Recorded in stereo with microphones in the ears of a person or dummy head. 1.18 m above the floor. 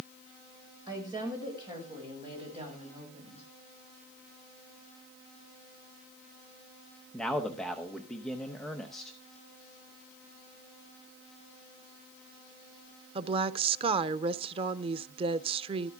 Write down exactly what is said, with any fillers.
I examined it carefully and laid it down and opened. Now the battle would begin in earnest. A black sky rested on these dead streets.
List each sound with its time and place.
0.9 s a woman speaking: 20° right (ahead or behind), 6 m; by 3.4 s 30° right (ahead or behind), 8.5 m
7.1 s a man speaking: 5° left (ahead or behind), 0.9 m
13.2 s a woman speaking: 30° right (ahead or behind), 0.7 m